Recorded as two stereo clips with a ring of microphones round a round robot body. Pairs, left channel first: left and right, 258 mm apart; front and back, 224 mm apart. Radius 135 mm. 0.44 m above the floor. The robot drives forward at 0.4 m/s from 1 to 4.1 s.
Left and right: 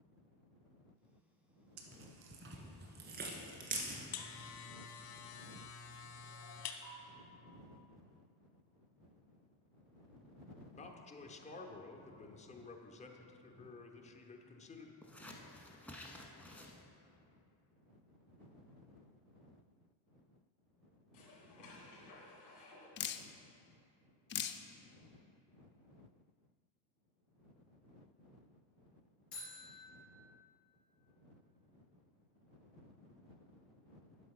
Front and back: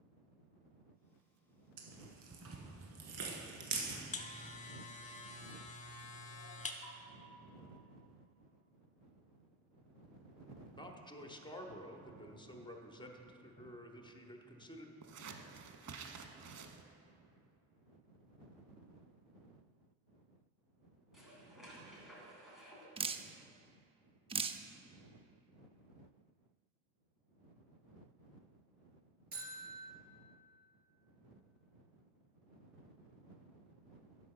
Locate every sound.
1.8 s tearing paper: 130° right, 1.0 m; by 4.0 s 150° right, 1.7 m
4.1 s a buzzer: 60° left, 0.8 m
6.8 s a bell: 145° left, 3.5 m
10.8 s a man speaking: 50° left, 0.8 m
15.0 s scissors: 175° left, 0.8 m
21.1 s dishes clattering: 90° left, 2.5 m
23.0 s dripping: 120° left, 0.6 m
29.3 s a buzzer: 135° left, 3 m